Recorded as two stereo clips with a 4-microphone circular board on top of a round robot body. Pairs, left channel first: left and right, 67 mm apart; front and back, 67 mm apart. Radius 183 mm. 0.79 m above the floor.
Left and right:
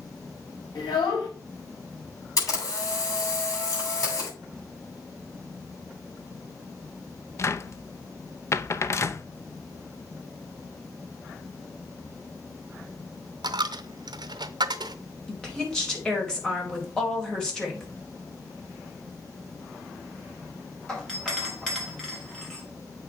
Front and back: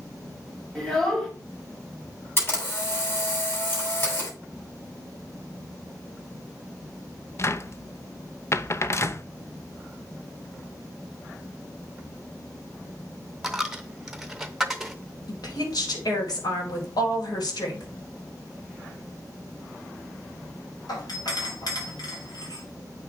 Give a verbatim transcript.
Hello? Pinched Eric's arm with all her strength.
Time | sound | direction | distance
0.8 | a child speaking | 75° left | 4 m
2.4 | a camera shutter | 55° left | 7.5 m
7.4 | a cupboard door | 45° left | 0.9 m
13.4 | a dropped coin | 95° right | 0.6 m
15.3 | a woman speaking | 10° left | 4.5 m
20.9 | a doorbell | 10° left | 4.5 m